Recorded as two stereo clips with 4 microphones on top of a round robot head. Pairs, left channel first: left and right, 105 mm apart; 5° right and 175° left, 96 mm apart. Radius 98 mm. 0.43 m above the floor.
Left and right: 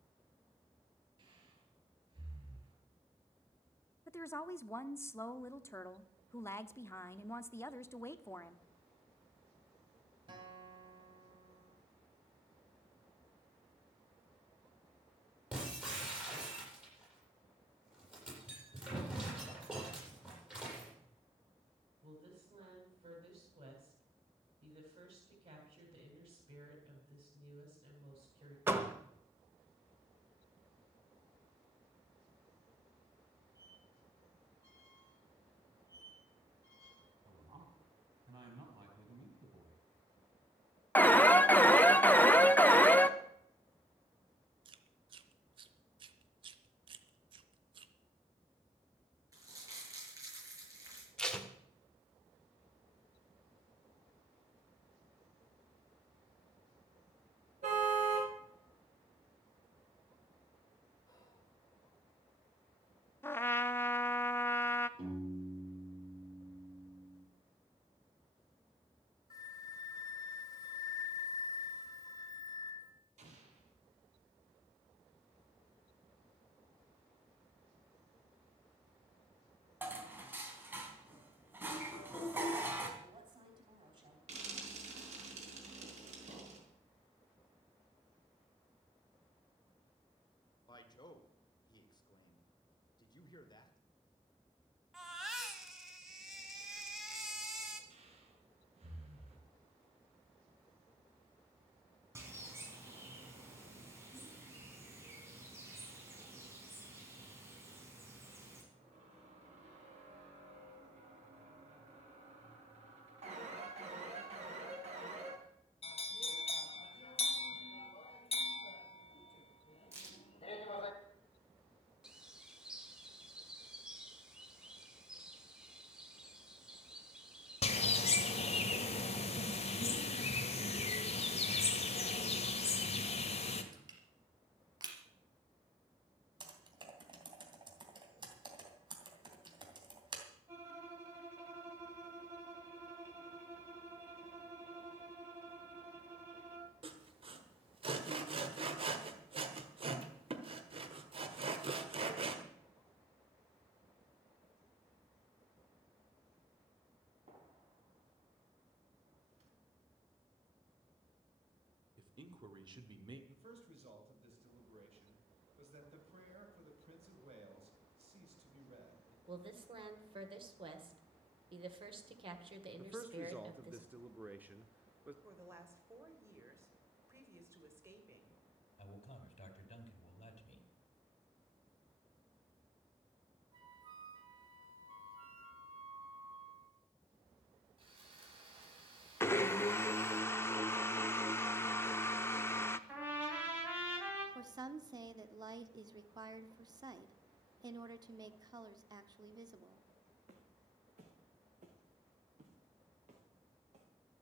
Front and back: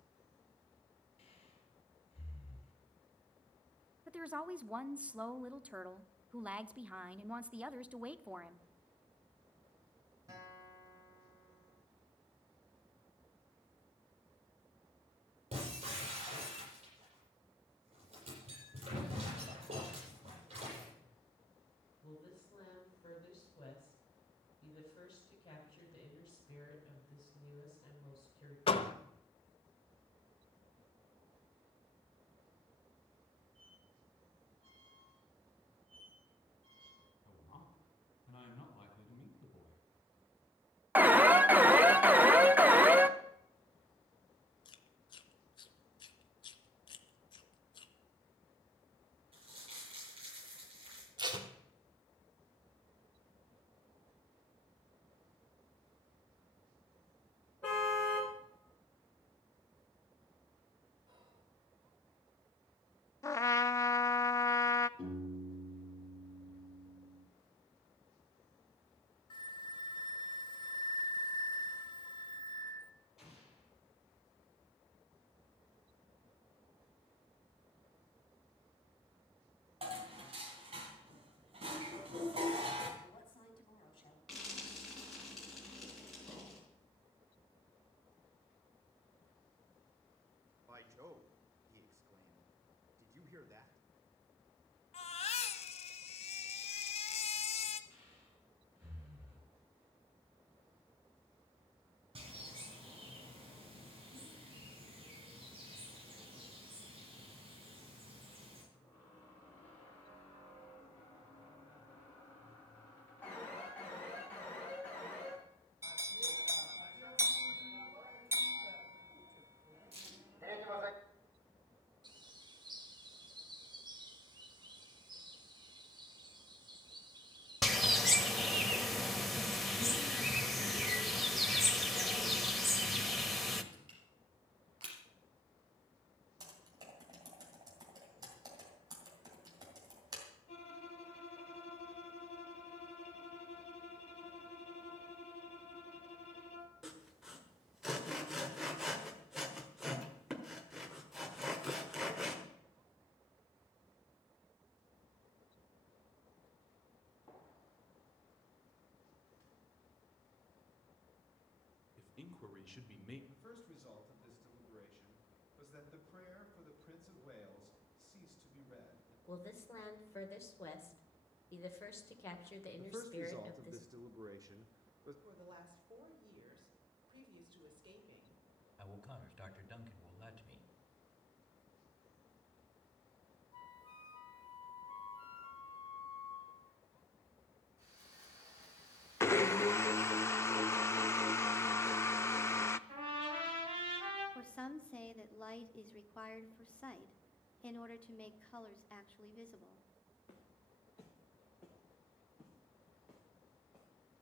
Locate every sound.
1.2 s breathing: 40° right, 2.5 m
4.1 s a woman speaking: 115° left, 0.8 m
10.3 s a guitar: 130° right, 4 m
15.5 s breaking glass: 170° right, 8 m
22.0 s a woman speaking: 55° right, 4 m
28.7 s a door slam: 20° right, 1.1 m
33.5 s a squeak: 150° right, 10 m
37.2 s a man speaking: 45° right, 3.5 m
41.0 s an alarm: 135° left, 0.9 m
44.6 s chewing: 45° right, 0.7 m
49.3 s crumpling: 150° right, 7.5 m
51.2 s tape being pulled: 170° left, 2.0 m
57.6 s a car horn: 80° right, 4 m
61.1 s whispering: 145° left, 3 m
63.2 s a trumpet: 30° left, 0.5 m
65.0 s a piano: 130° right, 6.5 m
69.3 s a flute: 35° left, 1.1 m
73.2 s an explosion: 95° right, 3.5 m
79.8 s dishes clattering: 160° right, 3 m
83.0 s a woman speaking: 50° right, 4 m
84.3 s frying: 95° right, 5 m
90.7 s a man speaking: 125° left, 2 m
94.9 s a baby crying: 5° right, 0.9 m
97.9 s breathing: 110° right, 4 m
102.2 s a bird: 155° right, 5 m
108.7 s a squeak: 75° right, 4 m
113.2 s an alarm: 80° right, 3.5 m
115.8 s a bell: 115° left, 1.8 m
119.9 s a crack: 155° right, 8.5 m
122.0 s a bird: 170° right, 2 m
127.6 s a bird: 85° left, 1.6 m
133.7 s crushing: 140° right, 3.5 m
136.4 s typing on a keyboard: 135° right, 3 m
140.5 s a violin: 20° right, 2.0 m
146.8 s sawing: 100° right, 1.8 m
157.3 s a gunshot: 70° right, 4 m
162.0 s a man speaking: 95° right, 1.6 m
163.3 s a man speaking: 90° right, 3.5 m
169.3 s a woman speaking: 65° right, 1.8 m
172.8 s a man speaking: 160° right, 1.0 m
175.2 s a woman speaking: 155° right, 2.5 m
178.8 s a man speaking: 95° left, 2.5 m
183.5 s a flute: 40° right, 1.5 m
184.9 s a flute: 45° right, 2.5 m
187.8 s sawing: 120° right, 4 m
189.2 s a blender: 40° left, 0.6 m
192.9 s a trumpet: 165° right, 4.5 m
194.3 s a woman speaking: 75° right, 1.0 m
200.3 s footsteps: 60° right, 2.5 m; by 203.9 s 105° right, 5.5 m